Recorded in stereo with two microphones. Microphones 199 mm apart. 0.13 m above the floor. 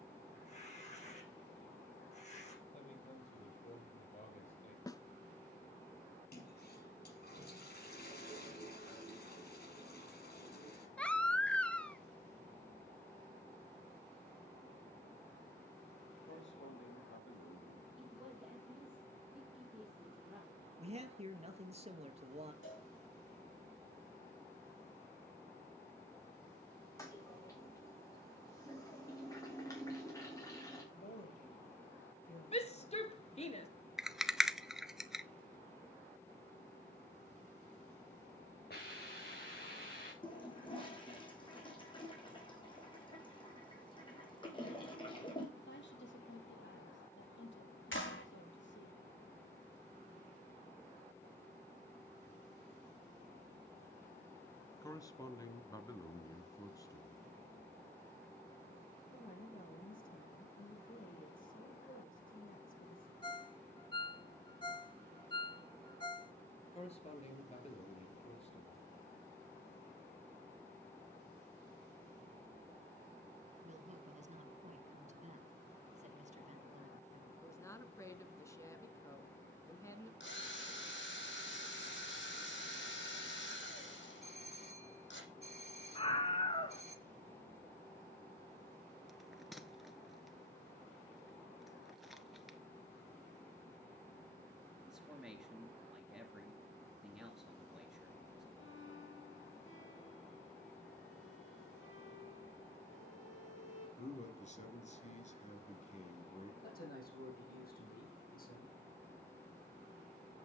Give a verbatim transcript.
We have here nothing similar to what. Mister Penis. Corresponding Babylonian footstool. Corresponding Babylonian footstool. We'll hope he does not quite come to that, said Mister Anthony. I was not afraid of the shabby coat and hadn't. Formation, like everything else on the glacier. Who of the seven seas have became great? That's a nice word to use to me, he said.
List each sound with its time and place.
0.3 s tearing paper: 35° left (ahead or behind), 3 m
2.7 s a man speaking: 45° left (ahead or behind), 3.5 m
4.9 s a snare drum: 20° left (ahead or behind), 0.6 m
6.3 s a toilet flushing: 55° left (ahead or behind), 4.5 m
11.0 s a baby crying: 5° left (ahead or behind), 0.9 m
16.2 s a man speaking: 70° left (ahead or behind), 6 m
18.0 s a woman speaking: 5° right (ahead or behind), 3.5 m
20.8 s a man speaking: 30° right (ahead or behind), 2.0 m
22.6 s a cowbell: 80° left, 5 m
27.0 s a toilet flushing: 15° left (ahead or behind), 3.5 m
30.9 s a woman speaking: 45° left (ahead or behind), 3.5 m
32.5 s a shout: 30° left (ahead or behind), 1.7 m
34.0 s a rattle: centre (ahead or behind), 0.8 m
38.7 s a hiss: 55° left (ahead or behind), 5.5 m
40.2 s a toilet flushing: 25° left (ahead or behind), 3.5 m
45.5 s a woman speaking: 65° left (ahead or behind), 4.5 m
47.9 s a clap: 75° left (ahead or behind), 5.5 m
54.8 s a man speaking: 15° left (ahead or behind), 1.1 m
59.1 s a woman speaking: 45° left (ahead or behind), 7.5 m
63.2 s a ringtone: 25° left (ahead or behind), 0.8 m
66.7 s a man speaking: 30° left (ahead or behind), 3.5 m
73.6 s a woman speaking: 35° right (ahead or behind), 1.9 m
77.4 s a woman speaking: 15° left (ahead or behind), 1.3 m
80.2 s a drill: 70° left (ahead or behind), 6 m
84.2 s a doorbell: 35° right (ahead or behind), 2.5 m
86.0 s a scream: 25° left (ahead or behind), 1.6 m
89.1 s a bell: centre (ahead or behind), 1.2 m
94.9 s a man speaking: centre (ahead or behind), 1.9 m
98.6 s a violin: 75° left (ahead or behind), 6 m
104.0 s a man speaking: 35° left (ahead or behind), 2.5 m
106.6 s a woman speaking: 45° left (ahead or behind), 5 m